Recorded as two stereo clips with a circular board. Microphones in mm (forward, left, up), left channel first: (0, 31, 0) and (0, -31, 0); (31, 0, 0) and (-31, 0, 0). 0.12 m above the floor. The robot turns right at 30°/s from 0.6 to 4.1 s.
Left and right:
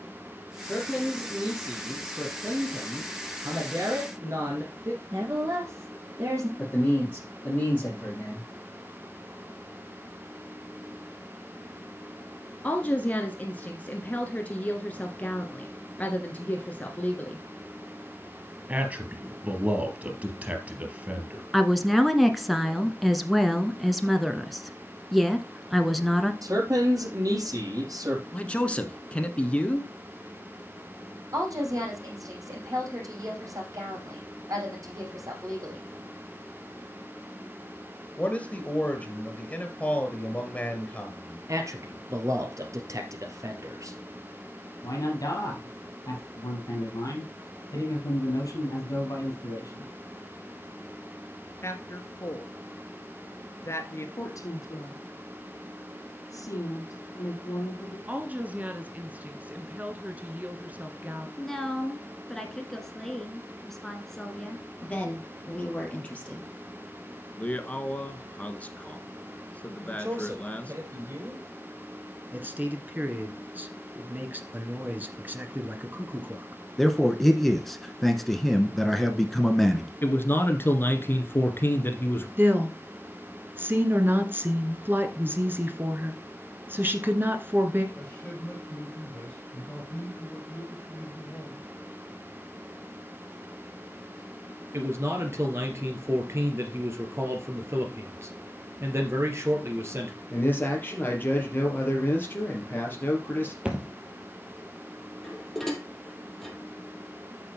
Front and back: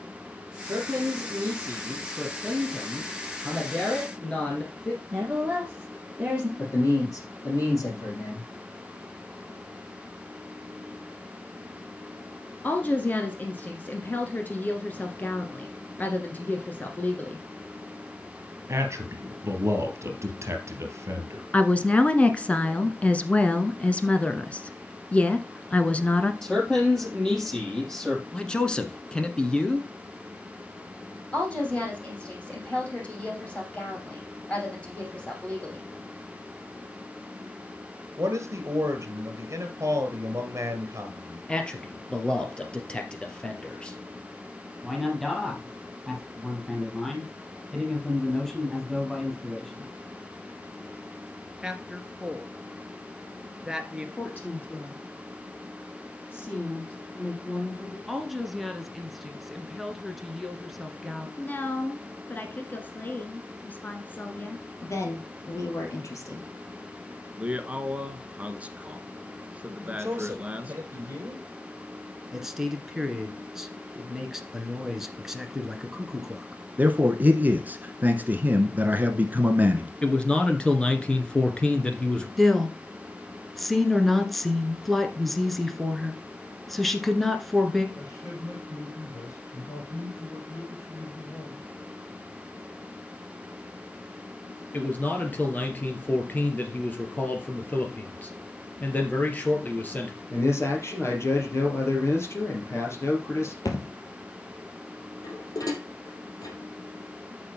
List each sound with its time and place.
0.6 s a man speaking: 175° right, 2.5 m; by 5.0 s 70° right, 2.5 m
5.1 s a woman speaking: 110° right, 2.5 m
6.6 s a man speaking: 25° left, 5.5 m
12.6 s a woman speaking: 40° left, 1.3 m
18.7 s a man speaking: 150° right, 3 m
21.5 s a woman speaking: straight ahead, 1.1 m
26.4 s a man speaking: 75° right, 4.5 m
28.3 s a man speaking: 50° left, 1.1 m
31.3 s a woman speaking: 70° right, 5.5 m
38.2 s a man speaking: 155° left, 1.7 m
41.5 s a man speaking: 70° right, 2.5 m
44.8 s a man speaking: 85° left, 3.5 m
51.6 s a man speaking: 105° left, 1.6 m
54.2 s a woman speaking: 60° left, 4.5 m
58.1 s a woman speaking: 95° right, 1.3 m
61.4 s a woman speaking: 15° left, 1.5 m
64.8 s a woman speaking: 25° left, 3.5 m
67.4 s a man speaking: 135° left, 1.3 m
69.8 s a man speaking: 130° right, 4 m
72.3 s a man speaking: 105° right, 1.7 m
76.8 s a man speaking: 175° left, 1.1 m
80.0 s a man speaking: 65° left, 1.3 m
82.4 s a woman speaking: 85° right, 1.6 m
88.0 s a man speaking: 20° left, 6 m
94.7 s a man speaking: 55° right, 2.5 m
100.3 s a man speaking: 35° left, 3.5 m
103.7 s a thud: 15° right, 1.7 m
105.2 s dishes clattering: 5° left, 2.5 m